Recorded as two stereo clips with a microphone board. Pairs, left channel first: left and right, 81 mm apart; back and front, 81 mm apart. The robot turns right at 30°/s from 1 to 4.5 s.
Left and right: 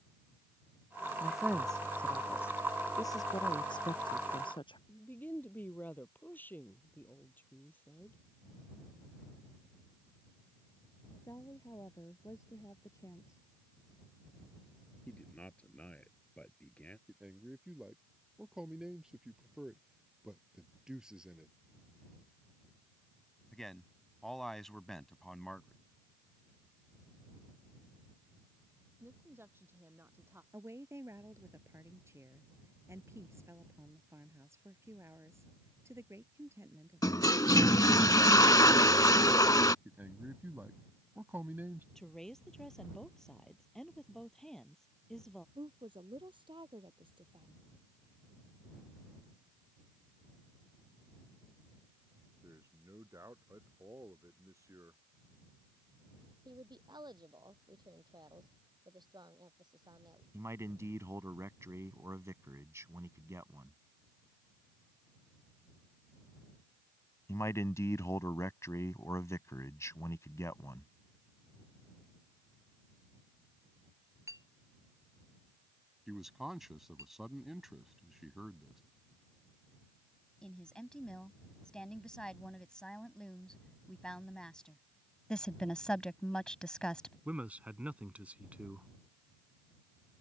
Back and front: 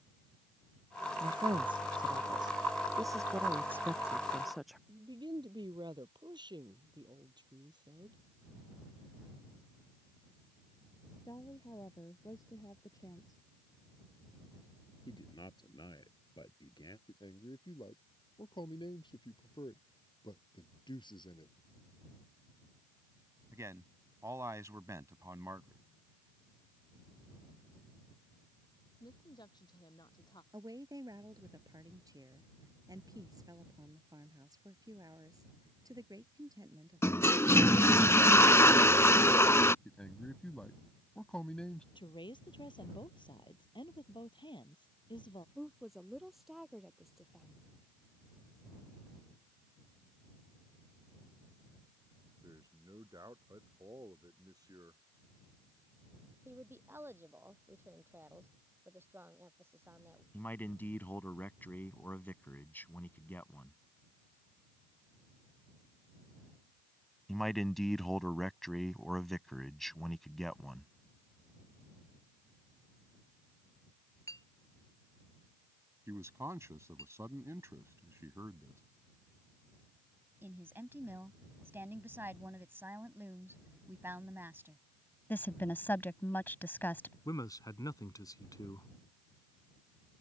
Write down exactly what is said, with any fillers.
My friends, said Elvis, this is what I expected from such... You begin to be rather pushing, the old tree said. Dolly, however, was to have the chance. He did not deny it, but began. Get angry if you like, or call me names if you prefer it, but the deuce is in it. Again, all eyes were bent upon Margaret. Smith's injunction to him not to talk. Away they rattled with a parting cheer, and peace fell upon the farmhouse for a few hours, to the great contentment of... Get angry if you like, or call me names. To raise the dress on both sides, and with both hands, Isabel Booth was a little staggered at this defense. There's no doubt at all of it, monsieur. He would be eligible, returned Traddles, with a strong emphasis on that. He might indeed hold a rectory or a vicarage when he could get one. He might indeed hold a rectory or a vicarage when he could get one. He was conscious of a sudden interest as she heard this. In his empty mill, standing beside one of its silent looms, we found the master. This had been a subject much discussed. Wemyss had nothing to see to.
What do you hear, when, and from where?
1.2 s a woman speaking: 10° right; by 4.8 s 90° left
4.9 s a woman speaking: 20° left
11.3 s a woman speaking: 140° left
15.1 s a man speaking: 165° left
17.1 s a man speaking: 170° right
23.5 s a man speaking: 5° left
29.0 s a woman speaking: 150° right
30.5 s a woman speaking: 35° right
37.0 s a toilet flushing: 125° left
39.9 s a man speaking: 115° right
42.0 s a woman speaking: 175° left
45.5 s a woman speaking: 85° right
52.4 s a man speaking: 40° right
56.5 s a woman speaking: 60° right
60.3 s a man speaking: 125° right
67.3 s a man speaking: 95° left
74.3 s a clink: 135° right
76.1 s a man speaking: 5° right
80.4 s a woman speaking: 20° left
85.3 s a woman speaking: 155° left
87.2 s a man speaking: 160° right